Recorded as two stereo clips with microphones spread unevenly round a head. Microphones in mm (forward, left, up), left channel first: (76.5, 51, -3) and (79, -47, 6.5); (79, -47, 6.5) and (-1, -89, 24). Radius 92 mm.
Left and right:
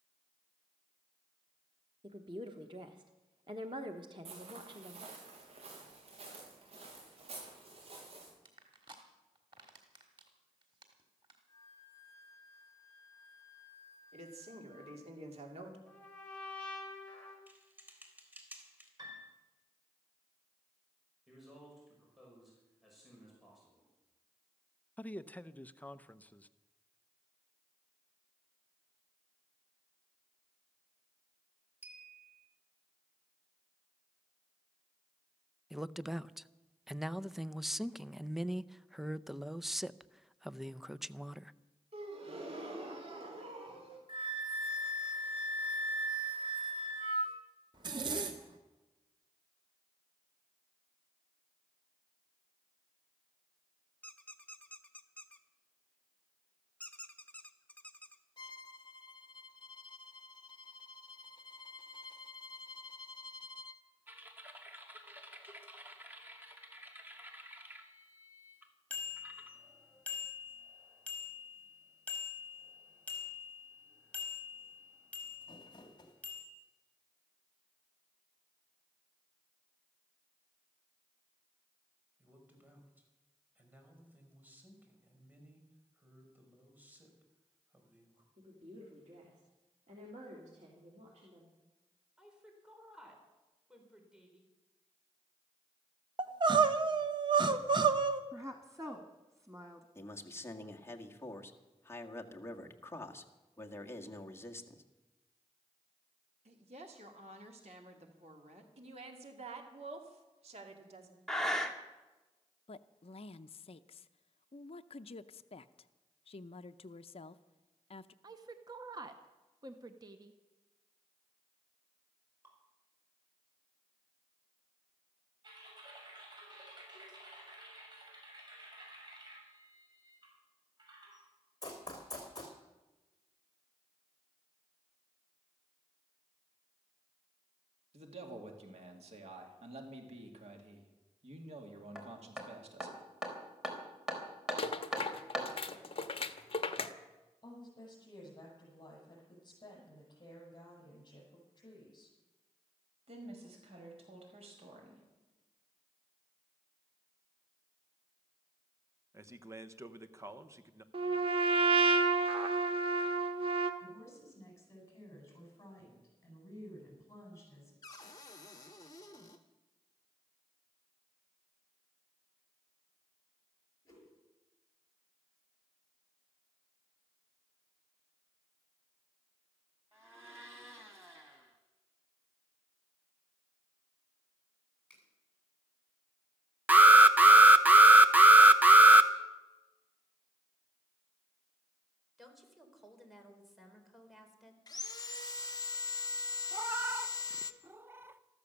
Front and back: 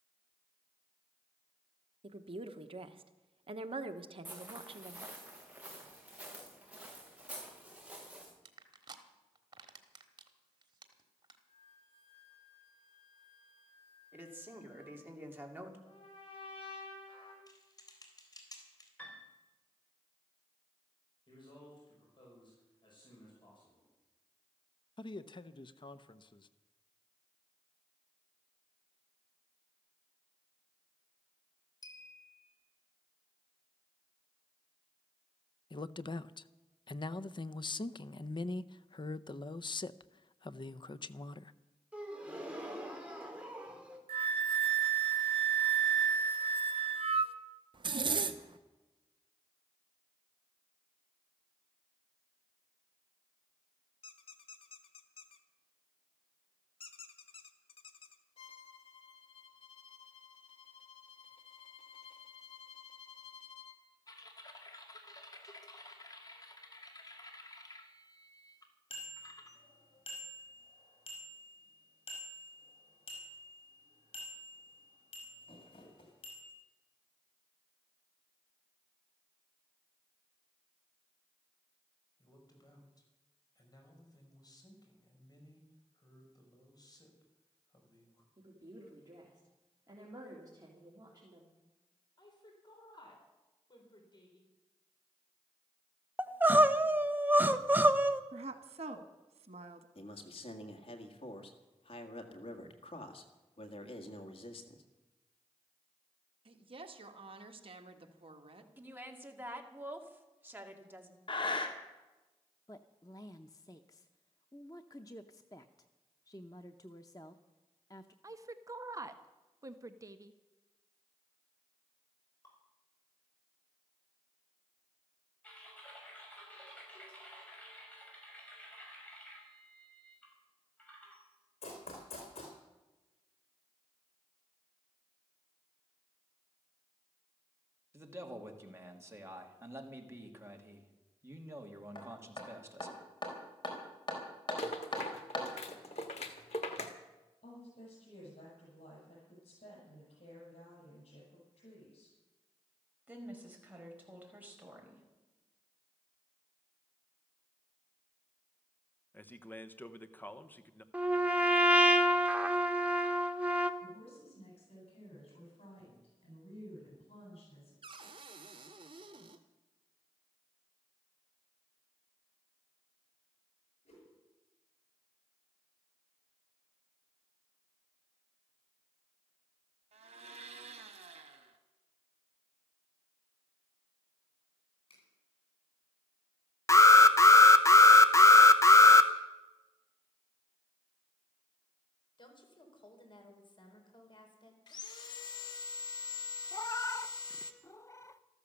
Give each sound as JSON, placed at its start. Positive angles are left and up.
{"t": 2.0, "sound": "a woman speaking", "azimuth_deg": -140, "distance_m": 1.1}
{"t": 4.2, "sound": "footsteps", "azimuth_deg": -85, "distance_m": 4.0}
{"t": 8.4, "sound": "crushing", "azimuth_deg": -135, "distance_m": 1.4}
{"t": 11.5, "sound": "a flute", "azimuth_deg": 30, "distance_m": 4.0}
{"t": 14.1, "sound": "a man speaking", "azimuth_deg": -85, "distance_m": 2.5}
{"t": 15.9, "sound": "a trumpet", "azimuth_deg": 10, "distance_m": 5.0}
{"t": 17.5, "sound": "typing on a keyboard", "azimuth_deg": -20, "distance_m": 3.5}
{"t": 19.0, "sound": "a piano", "azimuth_deg": -45, "distance_m": 5.0}
{"t": 21.3, "sound": "a man speaking", "azimuth_deg": 0, "distance_m": 6.0}
{"t": 25.0, "sound": "a man speaking", "azimuth_deg": 20, "distance_m": 0.8}
{"t": 31.8, "sound": "a clink", "azimuth_deg": -15, "distance_m": 2.5}
{"t": 35.7, "sound": "a man speaking", "azimuth_deg": 0, "distance_m": 0.6}
{"t": 41.9, "sound": "a gasp", "azimuth_deg": -75, "distance_m": 3.5}
{"t": 44.1, "sound": "a flute", "azimuth_deg": -150, "distance_m": 0.8}
{"t": 47.7, "sound": "a zipper", "azimuth_deg": -130, "distance_m": 1.0}
{"t": 54.0, "sound": "a squeak", "azimuth_deg": 15, "distance_m": 1.2}
{"t": 58.4, "sound": "a violin", "azimuth_deg": 55, "distance_m": 1.3}
{"t": 64.1, "sound": "typing on a keyboard", "azimuth_deg": -15, "distance_m": 2.0}
{"t": 68.9, "sound": "a bicycle bell", "azimuth_deg": 15, "distance_m": 5.0}
{"t": 75.4, "sound": "crumpling", "azimuth_deg": 50, "distance_m": 3.0}
{"t": 82.2, "sound": "a man speaking", "azimuth_deg": -15, "distance_m": 5.5}
{"t": 88.4, "sound": "a woman speaking", "azimuth_deg": -105, "distance_m": 3.0}
{"t": 92.2, "sound": "a woman speaking", "azimuth_deg": -5, "distance_m": 4.0}
{"t": 96.2, "sound": "crying", "azimuth_deg": -80, "distance_m": 1.0}
{"t": 98.3, "sound": "a woman speaking", "azimuth_deg": -165, "distance_m": 1.3}
{"t": 100.0, "sound": "a man speaking", "azimuth_deg": 30, "distance_m": 1.9}
{"t": 106.5, "sound": "a woman speaking", "azimuth_deg": -130, "distance_m": 1.7}
{"t": 108.8, "sound": "a woman speaking", "azimuth_deg": -80, "distance_m": 2.5}
{"t": 111.3, "sound": "breathing", "azimuth_deg": 5, "distance_m": 2.0}
{"t": 112.7, "sound": "a woman speaking", "azimuth_deg": 85, "distance_m": 0.6}
{"t": 118.2, "sound": "a woman speaking", "azimuth_deg": -110, "distance_m": 0.8}
{"t": 122.4, "sound": "dripping", "azimuth_deg": -25, "distance_m": 6.0}
{"t": 125.4, "sound": "typing on a keyboard", "azimuth_deg": -45, "distance_m": 6.5}
{"t": 131.6, "sound": "running footsteps", "azimuth_deg": 40, "distance_m": 4.5}
{"t": 137.9, "sound": "a man speaking", "azimuth_deg": -90, "distance_m": 2.5}
{"t": 141.9, "sound": "hammering", "azimuth_deg": -5, "distance_m": 4.0}
{"t": 144.6, "sound": "a rattle", "azimuth_deg": 65, "distance_m": 1.1}
{"t": 147.4, "sound": "a woman speaking", "azimuth_deg": 50, "distance_m": 7.5}
{"t": 153.1, "sound": "a woman speaking", "azimuth_deg": -80, "distance_m": 5.5}
{"t": 159.1, "sound": "a man speaking", "azimuth_deg": -30, "distance_m": 1.1}
{"t": 160.9, "sound": "a trumpet", "azimuth_deg": -85, "distance_m": 1.1}
{"t": 163.8, "sound": "a woman speaking", "azimuth_deg": 35, "distance_m": 8.5}
{"t": 167.8, "sound": "a cupboard door", "azimuth_deg": 155, "distance_m": 0.6}
{"t": 173.8, "sound": "a whoosh", "azimuth_deg": 35, "distance_m": 8.0}
{"t": 179.9, "sound": "a blender", "azimuth_deg": -165, "distance_m": 1.1}
{"t": 184.9, "sound": "a finger snap", "azimuth_deg": 15, "distance_m": 10.0}
{"t": 186.7, "sound": "an alarm", "azimuth_deg": -15, "distance_m": 1.0}
{"t": 192.2, "sound": "a woman speaking", "azimuth_deg": 0, "distance_m": 4.0}
{"t": 194.7, "sound": "sawing", "azimuth_deg": 55, "distance_m": 0.9}
{"t": 196.5, "sound": "a cat meowing", "azimuth_deg": -30, "distance_m": 0.7}